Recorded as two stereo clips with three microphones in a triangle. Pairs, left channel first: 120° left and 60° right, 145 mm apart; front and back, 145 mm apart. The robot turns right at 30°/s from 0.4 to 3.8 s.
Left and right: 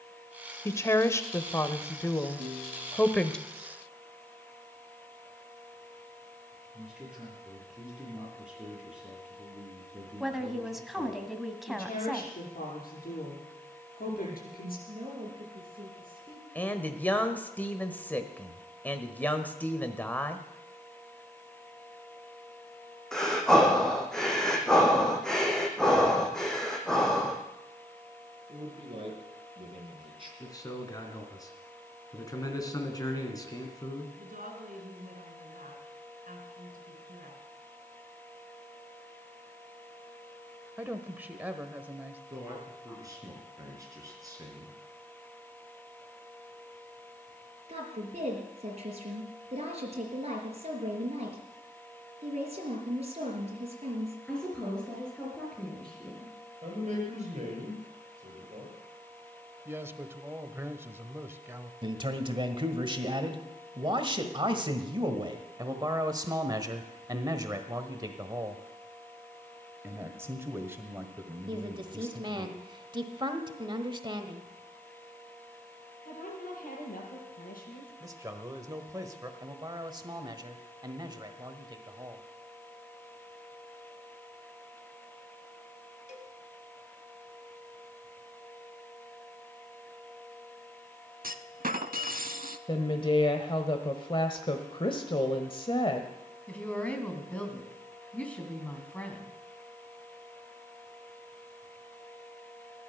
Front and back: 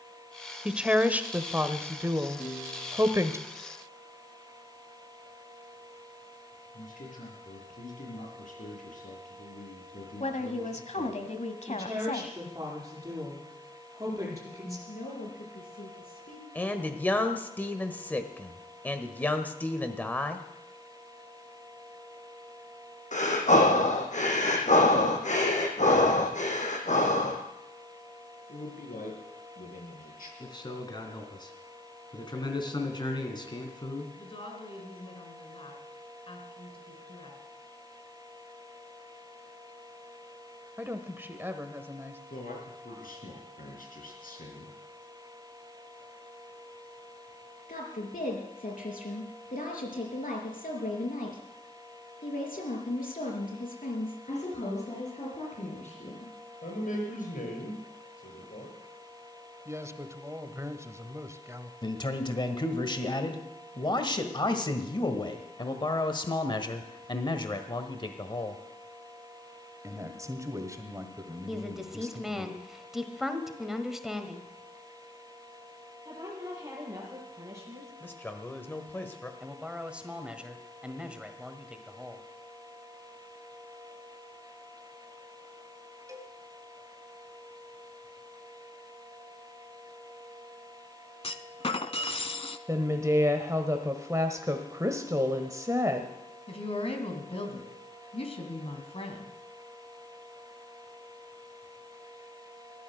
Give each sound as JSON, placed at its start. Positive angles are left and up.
{"t": 0.7, "sound": "a woman speaking", "azimuth_deg": 110, "distance_m": 0.8}
{"t": 2.4, "sound": "a piano", "azimuth_deg": -55, "distance_m": 4.5}
{"t": 6.7, "sound": "a man speaking", "azimuth_deg": 25, "distance_m": 6.0}
{"t": 10.2, "sound": "a woman speaking", "azimuth_deg": 30, "distance_m": 1.7}
{"t": 11.7, "sound": "a woman speaking", "azimuth_deg": 110, "distance_m": 7.5}
{"t": 14.9, "sound": "a woman speaking", "azimuth_deg": -5, "distance_m": 5.5}
{"t": 16.6, "sound": "a man speaking", "azimuth_deg": 60, "distance_m": 1.3}
{"t": 23.1, "sound": "breathing", "azimuth_deg": 35, "distance_m": 2.5}
{"t": 28.5, "sound": "a man speaking", "azimuth_deg": -5, "distance_m": 5.0}
{"t": 30.4, "sound": "a man speaking", "azimuth_deg": 60, "distance_m": 3.0}
{"t": 34.2, "sound": "a woman speaking", "azimuth_deg": -45, "distance_m": 3.5}
{"t": 40.8, "sound": "a woman speaking", "azimuth_deg": -125, "distance_m": 1.0}
{"t": 42.3, "sound": "a man speaking", "azimuth_deg": 5, "distance_m": 5.0}
{"t": 47.7, "sound": "a woman speaking", "azimuth_deg": -15, "distance_m": 4.5}
{"t": 54.3, "sound": "a woman speaking", "azimuth_deg": 35, "distance_m": 5.0}
{"t": 56.6, "sound": "a man speaking", "azimuth_deg": -20, "distance_m": 7.0}
{"t": 59.6, "sound": "a man speaking", "azimuth_deg": -125, "distance_m": 1.1}
{"t": 61.8, "sound": "a man speaking", "azimuth_deg": -35, "distance_m": 1.6}
{"t": 65.6, "sound": "a man speaking", "azimuth_deg": -20, "distance_m": 1.2}
{"t": 69.8, "sound": "a man speaking", "azimuth_deg": -125, "distance_m": 1.7}
{"t": 71.5, "sound": "a woman speaking", "azimuth_deg": -95, "distance_m": 1.4}
{"t": 76.0, "sound": "a woman speaking", "azimuth_deg": 110, "distance_m": 6.5}
{"t": 78.0, "sound": "a man speaking", "azimuth_deg": -50, "distance_m": 1.2}
{"t": 79.4, "sound": "a man speaking", "azimuth_deg": -105, "distance_m": 1.5}
{"t": 86.1, "sound": "a cowbell", "azimuth_deg": 115, "distance_m": 2.0}
{"t": 91.2, "sound": "a clunk", "azimuth_deg": -45, "distance_m": 0.6}
{"t": 92.7, "sound": "a woman speaking", "azimuth_deg": 130, "distance_m": 1.1}
{"t": 96.5, "sound": "a woman speaking", "azimuth_deg": 40, "distance_m": 2.5}